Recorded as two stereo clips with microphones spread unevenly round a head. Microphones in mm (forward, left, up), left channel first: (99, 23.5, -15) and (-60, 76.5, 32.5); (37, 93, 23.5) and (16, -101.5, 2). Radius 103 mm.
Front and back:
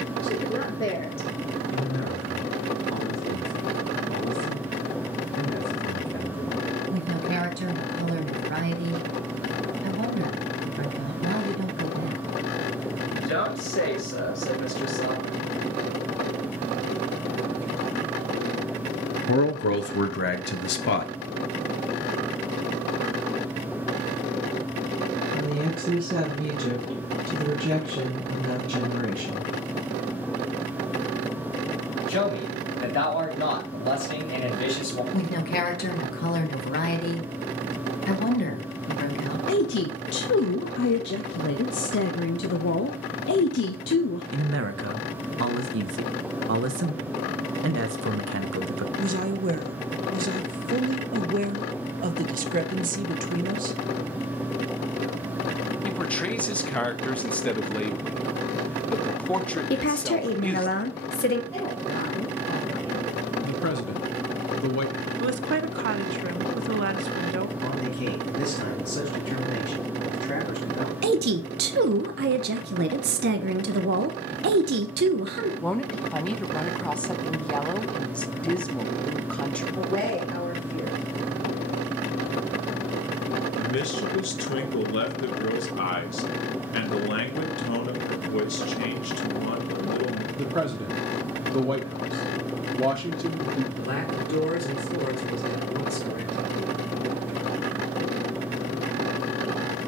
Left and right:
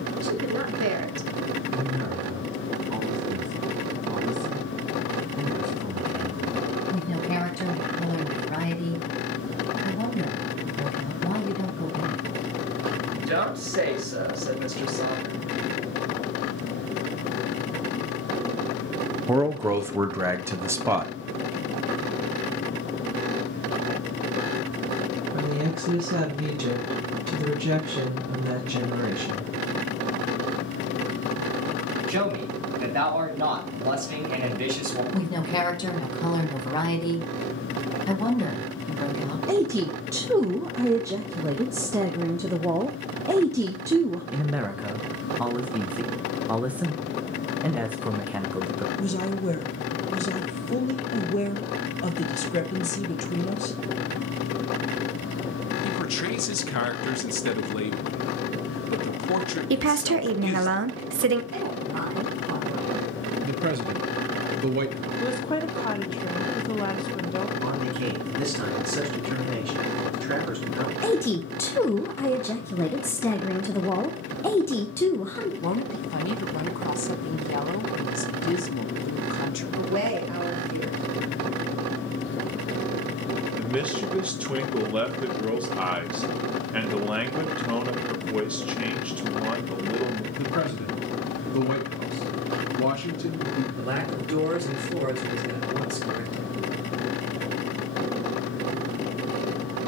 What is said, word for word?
So you weren't there. With no character, color, variety. I wonder why you don't go in. Don't say so, said Mister Sun. Coral growth were dragged to the spot. From the exodus out of Egypt to the rejection of that generation. Show me that thou art not a lusting and ambitious woman. With no character, no color, no variety. I wonder. Eighty-two, I ejaculated, staggering to the wall. Eighty-two. In America, all is easy. I'll listen and ask for mechanical development. Was I aware, was I fully aware of the discrepancy between us? He portrays his characters instead of labeling. But the portrait You passed your evening alone, sitting... The president, the white... It was quite a cottage room with a lattice window. On the king, this time with such determination. Trappers would know. Eighty-two, I ejaculated, staggering to the wall. Eighty-two hundred. Won't it be funny to run across something yellow in this dismal little country? Away, A mischievous twinkle left the girl's eyes, and the languid tone of her voice changed to one a little... The president, the White House, Washington... The lack of doors and floors was at once corrected.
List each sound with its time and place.
0.2 s a woman speaking: 105° right, 1.7 m; by 1.3 s 80° right, 1.2 m
1.7 s a man speaking: 30° right, 3 m
6.9 s a woman speaking: 145° left, 1.5 m
13.1 s a woman speaking: 60° right, 2.5 m
19.3 s a man speaking: 20° right, 0.9 m
25.3 s a woman speaking: 135° right, 1.5 m
32.1 s a man speaking: 50° right, 3 m
35.1 s a woman speaking: 15° left, 1.4 m
39.5 s a woman speaking: 20° right, 0.7 m
44.3 s a man speaking: straight behind, 0.8 m
49.0 s a woman speaking: 140° left, 0.8 m
55.8 s a man speaking: 65° left, 0.8 m
59.7 s a woman speaking: 70° right, 0.7 m
61.5 s a woman speaking: 100° right, 1.5 m
63.4 s a man speaking: 50° right, 0.5 m
65.2 s a woman speaking: 155° left, 0.6 m
67.6 s a man speaking: 85° right, 3 m
71.0 s a woman speaking: 160° left, 0.6 m
75.6 s a woman speaking: 70° left, 0.8 m
79.8 s a woman speaking: 100° right, 2 m
83.6 s a man speaking: 10° right, 1.3 m
90.3 s a man speaking: 90° left, 1.0 m
93.8 s a man speaking: 65° right, 2.5 m